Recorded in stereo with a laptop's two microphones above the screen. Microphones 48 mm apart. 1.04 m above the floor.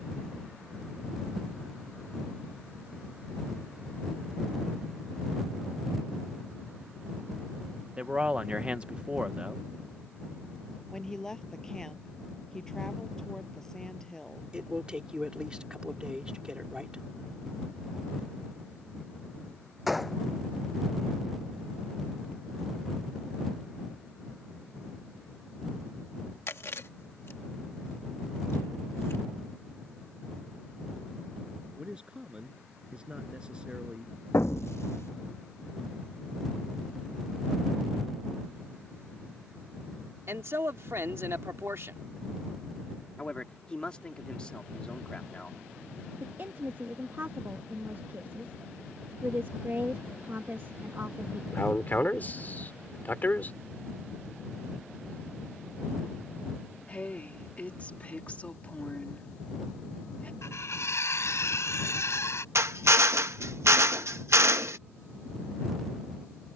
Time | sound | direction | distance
8.0 | a man speaking | 25° right (ahead or behind) | ?
10.9 | a woman speaking | 15° left (ahead or behind) | ?
14.5 | a man speaking | 20° right (ahead or behind) | ?
19.9 | a gunshot | centre (ahead or behind) | ?
26.5 | chewing | 60° left (ahead or behind) | ?
31.8 | a man speaking | 20° right (ahead or behind) | ?
34.3 | an explosion | 65° left (ahead or behind) | ?
40.3 | a man speaking | 65° right (ahead or behind) | ?
43.2 | a man speaking | 20° left (ahead or behind) | ?
46.2 | a woman speaking | 45° right (ahead or behind) | ?
51.5 | a man speaking | 40° left (ahead or behind) | ?
56.9 | a woman speaking | 30° left (ahead or behind) | ?
60.4 | cutlery clinking | 70° left (ahead or behind) | ?
62.5 | a drill | 75° right (ahead or behind) | ?